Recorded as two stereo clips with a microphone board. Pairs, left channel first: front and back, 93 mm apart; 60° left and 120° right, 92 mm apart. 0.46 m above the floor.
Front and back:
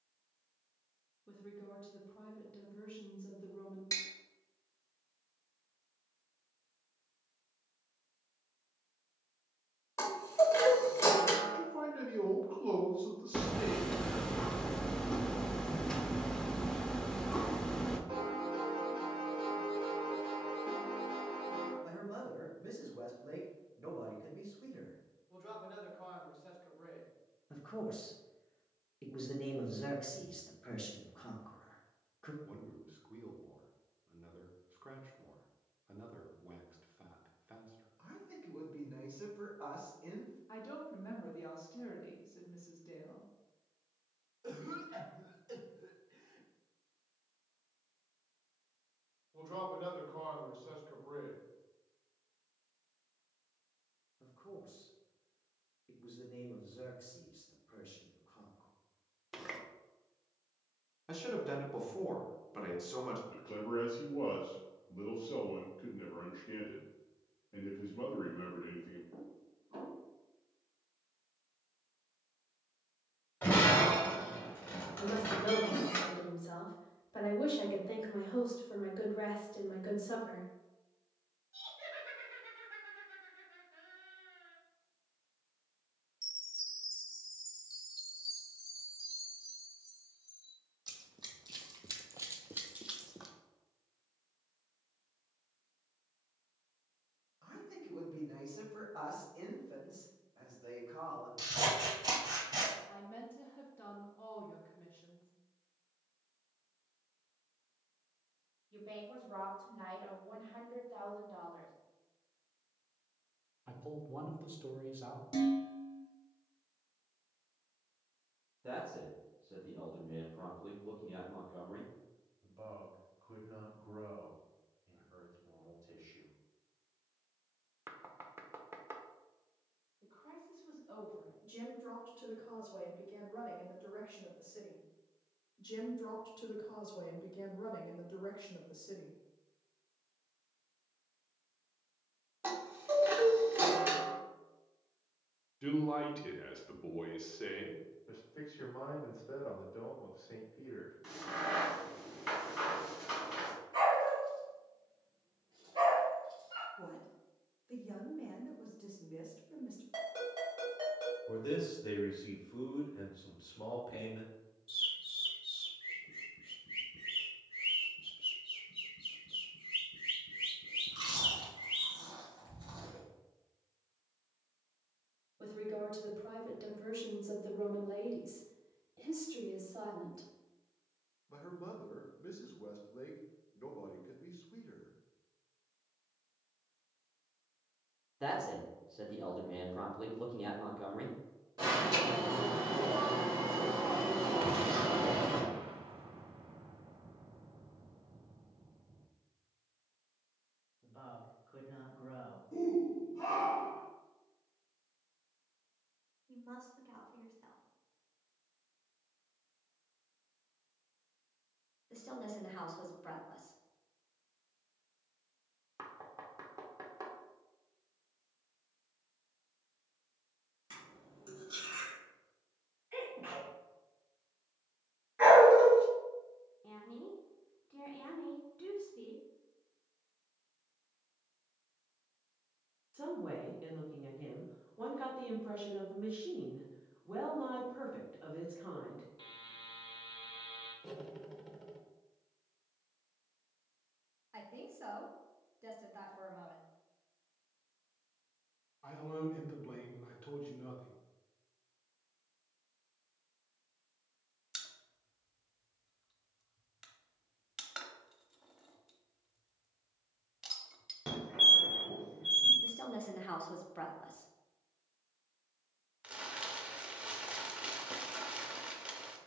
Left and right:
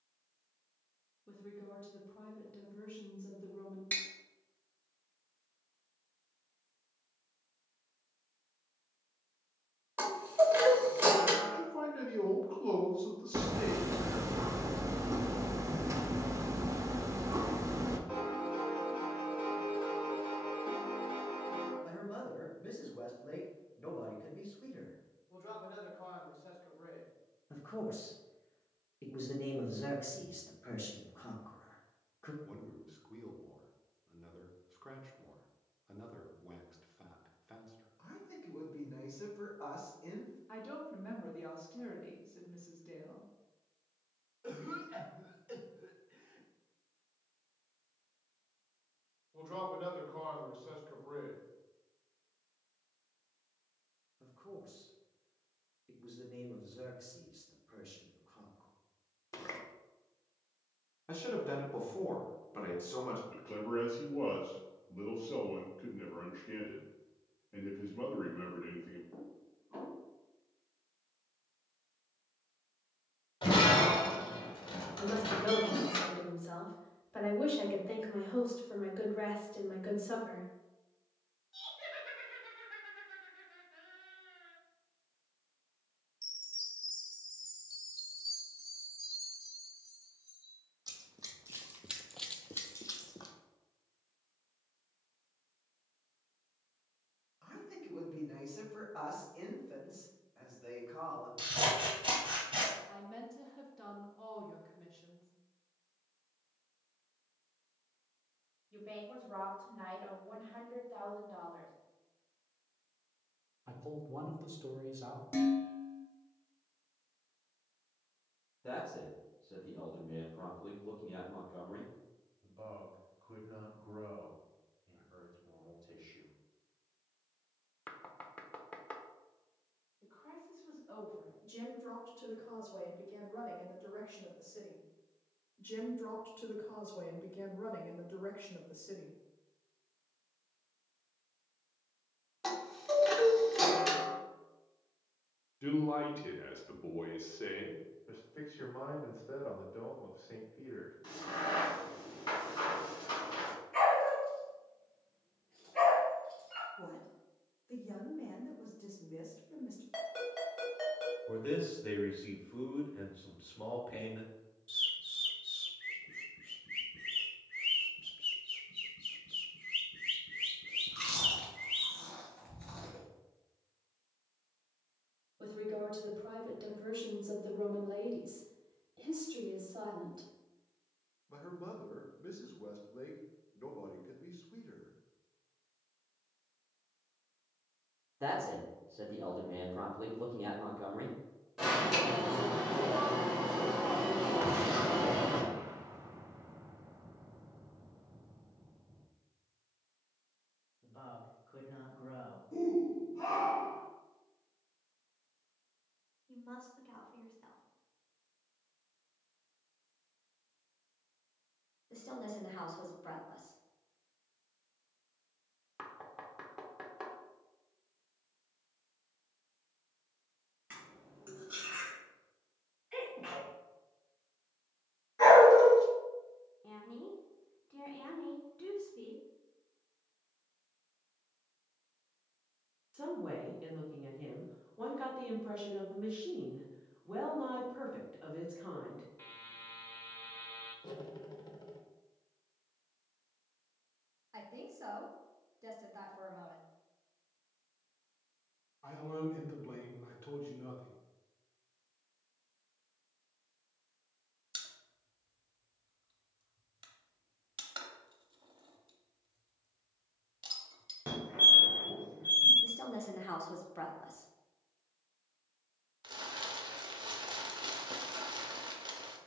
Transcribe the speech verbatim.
with regard to the private diversions of the Roman Did you find any old clothes at the stake? By her mother, Missus Westlake, nobody could be sweeter. We'll drop another car on the Reseska Bridge. Of course. It was the name of Xerxes, the Persian conqueror. Co- One group squealed more, another scratched more, another waxed fat faster. I think it would be nicer for us in... I don't remember the austerity, said Missus Dale. We'll drop another car on the Reseska Bridge. Of course. It was the name of Xerxes, the Persian conqueror. I should have done it before, but I had so much... But clever as he was, little Selwyn could never understand it. And if his mother remembered anything... I must be going, he said to himself, but I wish I could thank my host for my good rest and my good supper. I think it would be nicer for us infants, as they call us. I meant to have done all your commissions. Your bank was robbed tonight of one hundred thousand dollars. I pulled one of the stories out. That's it, said the elder man promptly, looking at Montgomery. The bug could not grow in Earth normal tissue. The crisis was over. Jim dropped to the causeway and began running in the direction of the city. Jim dropped to the causeway and began running in the direction of the city. Delighted, as the boys say. Just fix your mind instead on the dome of Saint Peter's. What? The young man that was dismissed from Mister For this, they received food and some small payment. With regard to the private diversions of the Roman ladies, history is silent. By her mother, Missus Westlake, nobody could be sweeter. That's it, said the elder man promptly, looking at Montgomery. The bug could not grow. You must look out for yourself. The stillness in the house was breathless. Annie? Dear Annie, do speak. Some way, in looking at him, one got the impression of a machine, well nigh perfect of its kind. I think so. Destin thought for a moment. I alone am to blame, and I told you nothing. The stillness in the house was breathless.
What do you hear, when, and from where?
1.3 s a woman speaking: 35° left, 1.0 m
3.9 s tapping: 5° left, 0.5 m
10.0 s a chime: 55° right, 0.9 m
11.4 s a man speaking: 125° left, 1.0 m
13.3 s hammering: 80° right, 0.5 m
18.1 s a piano: 160° left, 1.7 m
21.8 s a man speaking: 130° left, 1.6 m
25.3 s a man speaking: 85° left, 1.5 m
27.5 s a man speaking: 65° left, 0.9 m
32.4 s a man speaking: 160° left, 0.8 m
38.0 s a woman speaking: 110° left, 1.5 m
40.5 s a woman speaking: 10° right, 0.9 m
44.4 s a cough: 175° left, 1.2 m
49.3 s a man speaking: 160° left, 1.9 m
54.2 s a man speaking: 45° right, 1.0 m
59.3 s a running tap: 90° left, 0.5 m
61.1 s a man speaking: 95° left, 0.9 m
63.3 s a man speaking: 10° left, 0.9 m
69.1 s dishes clattering: 165° left, 2 m
73.4 s breaking glass: 65° left, 1.5 m
75.0 s a woman speaking: 20° right, 1.3 m
81.5 s laughter: 155° left, 1.3 m
86.2 s a chime: 95° left, 1.5 m
90.9 s running footsteps: 155° right, 0.9 m; by 93.3 s 90° left, 0.9 m
97.4 s a woman speaking: 150° left, 2 m
101.4 s scissors: 145° right, 2 m
102.9 s a woman speaking: 25° right, 0.7 m
108.7 s a woman speaking: 170° left, 2.0 m
113.7 s a man speaking: 135° right, 0.8 m
115.3 s dishes clattering: 5° right, 1.1 m
118.6 s a man speaking: 125° left, 1.1 m
122.4 s a man speaking: 140° right, 1.9 m
127.9 s knocking: 130° left, 0.5 m
130.0 s a woman speaking: 175° left, 2 m
131.4 s a woman speaking: 110° left, 2.5 m
135.6 s a woman speaking: straight ahead, 1.3 m
142.4 s a chime: 145° left, 0.8 m
145.6 s a man speaking: 70° left, 0.8 m
148.1 s a man speaking: 15° left, 1.3 m
151.0 s a crack: 90° left, 2 m
153.7 s a dog barking: 140° left, 2 m
156.8 s a woman speaking: 110° left, 1.5 m
159.9 s a ringtone: 155° left, 1.9 m
161.3 s a man speaking: 5° right, 1.3 m
164.7 s a bird: 15° right, 1.2 m
170.9 s chewing: 140° left, 1.6 m
175.4 s a woman speaking: 145° right, 2.0 m
181.3 s a man speaking: 30° left, 0.8 m
188.2 s a man speaking: 110° right, 1.2 m
191.6 s an alarm: 155° left, 2 m
194.4 s an explosion: straight behind, 0.6 m
200.8 s a man speaking: 110° left, 1.6 m
202.5 s a shout: 30° left, 1.3 m
206.3 s a woman speaking: 135° left, 1.5 m
211.9 s a woman speaking: 85° left, 1.9 m
215.8 s knocking: 160° left, 0.7 m
220.7 s cutlery clinking: 170° left, 1.4 m
222.9 s a sneeze: 170° left, 1.2 m
225.2 s a dog barking: 105° left, 2 m
226.6 s a woman speaking: 25° left, 0.9 m
232.9 s a woman speaking: 170° right, 1.2 m
239.2 s a buzzer: straight ahead, 0.8 m
240.8 s cutlery clinking: 85° left, 0.6 m
244.3 s a woman speaking: 140° right, 0.9 m
248.8 s a man speaking: 50° left, 1.1 m
254.5 s a pop: 95° right, 0.6 m
261.1 s a fire alarm: 120° right, 1.7 m
262.6 s a woman speaking: 50° left, 0.8 m
266.0 s crumpling: 105° right, 0.6 m